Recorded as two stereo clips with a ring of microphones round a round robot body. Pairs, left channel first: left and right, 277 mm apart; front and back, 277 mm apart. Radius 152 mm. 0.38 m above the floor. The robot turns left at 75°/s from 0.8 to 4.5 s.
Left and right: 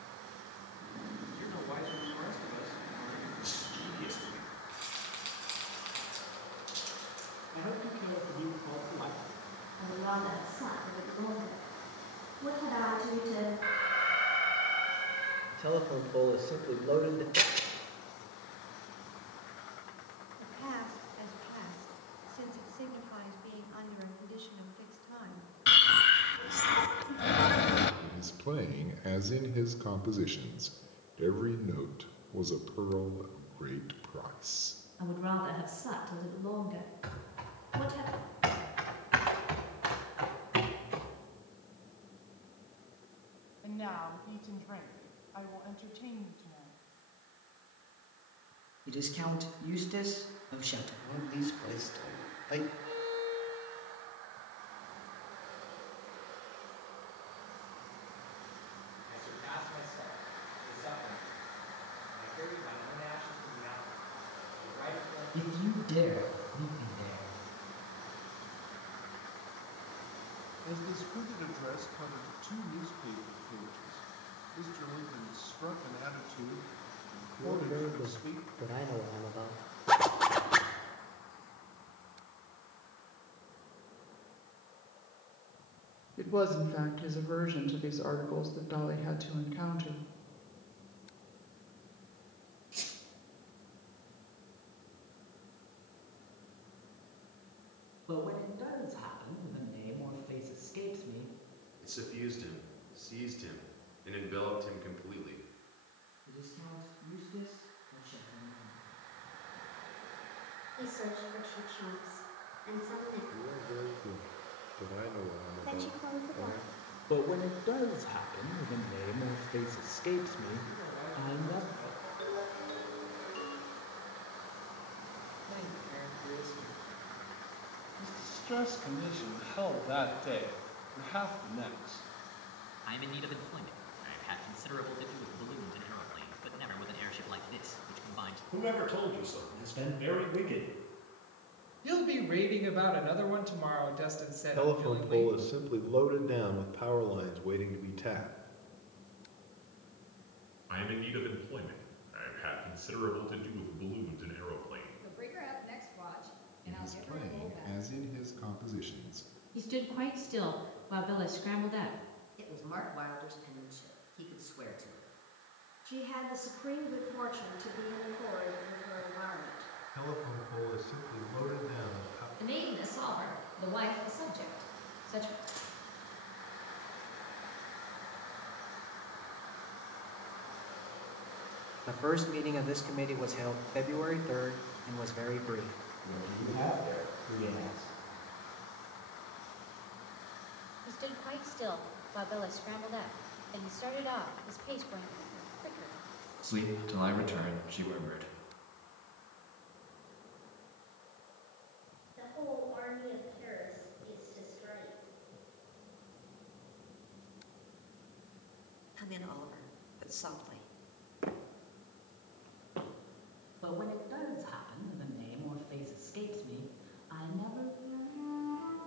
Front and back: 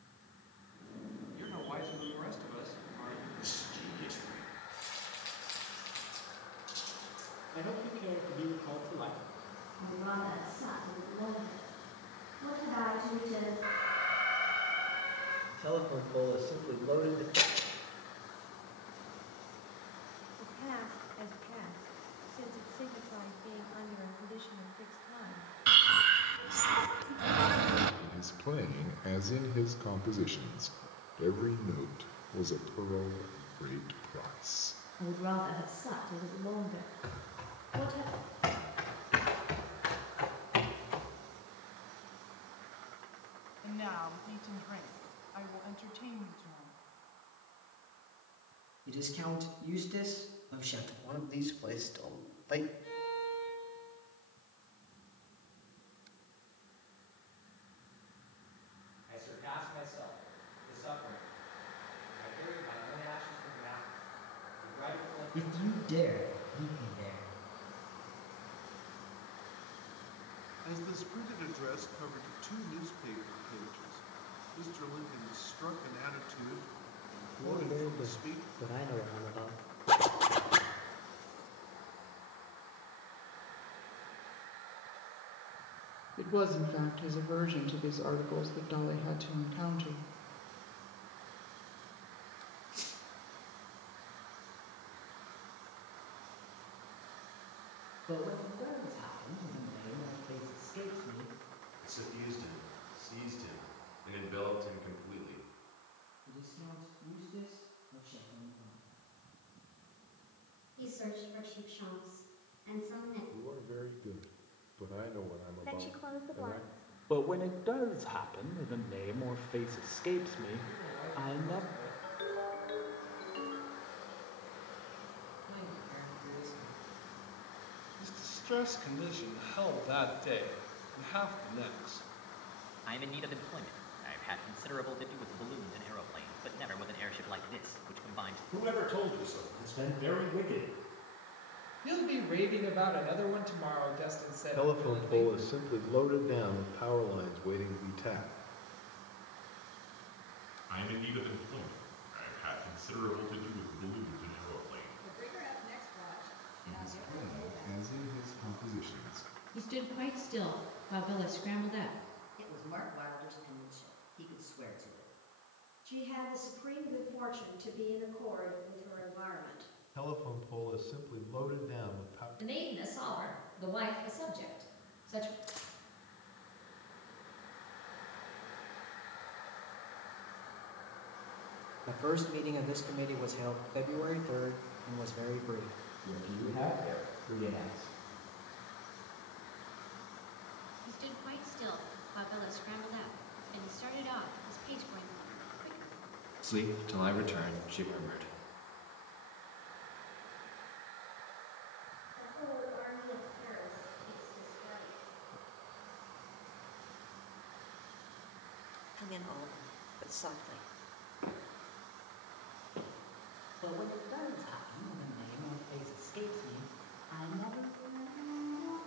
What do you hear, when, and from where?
1.4 s a man speaking: 115° left, 3 m; by 3.3 s 25° right, 3 m
3.4 s a man speaking: 5° left, 5.5 m; by 4.6 s 80° right, 5.5 m
4.7 s keys jangling: 80° right, 3 m
7.5 s a man speaking: 50° right, 4 m
9.8 s a woman speaking: 125° right, 4 m
13.6 s an alarm: 105° right, 3.5 m
15.5 s a man speaking: 130° right, 1.5 m
17.3 s scissors: 55° right, 1.7 m
20.4 s a woman speaking: 60° right, 1.9 m
25.7 s breathing: 145° left, 0.6 m
28.0 s a man speaking: 45° right, 0.9 m
35.0 s a woman speaking: 75° right, 4.5 m
37.0 s running footsteps: 95° right, 3.5 m; by 41.1 s 25° right, 1.9 m
43.6 s a woman speaking: 15° left, 1.9 m
48.9 s a man speaking: 135° right, 2.5 m
51.0 s a man speaking: 35° left, 1.8 m
52.8 s a violin: 55° right, 4 m
59.1 s a man speaking: 130° right, 8 m
65.3 s a man speaking: 55° right, 3.5 m
70.6 s a man speaking: 20° right, 1.6 m
77.4 s a man speaking: 45° right, 0.8 m
79.9 s a zipper: 5° left, 0.7 m
86.2 s a woman speaking: 35° left, 1.2 m
92.7 s a squeak: 115° right, 2.5 m
98.1 s a man speaking: 90° right, 3.5 m
101.8 s a man speaking: 130° right, 5 m
106.3 s a man speaking: 105° right, 4 m
110.8 s a woman speaking: 140° right, 6 m
113.3 s a man speaking: 115° right, 1.0 m
115.6 s a woman speaking: 75° right, 1.1 m
117.1 s a man speaking: 80° left, 1.3 m
120.6 s a man speaking: 100° right, 6.5 m
122.0 s a ringtone: 10° right, 2.5 m
125.5 s a man speaking: 140° right, 2 m
128.0 s a man speaking: 5° left, 1.6 m
132.9 s a man speaking: 85° left, 1.6 m
138.5 s a man speaking: 100° right, 7 m
141.8 s a woman speaking: 120° right, 2.5 m
144.6 s a man speaking: 50° right, 1.1 m
150.7 s a man speaking: 145° right, 4.5 m
155.0 s a woman speaking: 70° right, 4 m
156.7 s a man speaking: 155° right, 3 m
159.5 s a woman speaking: 70° right, 3.5 m
162.4 s a woman speaking: 115° right, 4 m
165.8 s a woman speaking: 120° right, 5 m
169.9 s a man speaking: 70° left, 1.9 m
172.4 s a woman speaking: 75° right, 6 m
175.4 s a dropped coin: 55° right, 5.5 m
181.9 s a man speaking: 170° right, 1.3 m
186.0 s a man speaking: 80° right, 3 m
190.8 s a woman speaking: 165° right, 2 m
196.4 s a man speaking: 40° right, 2 m
202.2 s a woman speaking: 140° right, 7.5 m
209.0 s a woman speaking: 65° left, 1.5 m
211.2 s footsteps: 135° right, 1.5 m; by 212.9 s 110° right, 2 m
213.6 s a man speaking: 40° right, 3 m
217.8 s a flute: 120° right, 4 m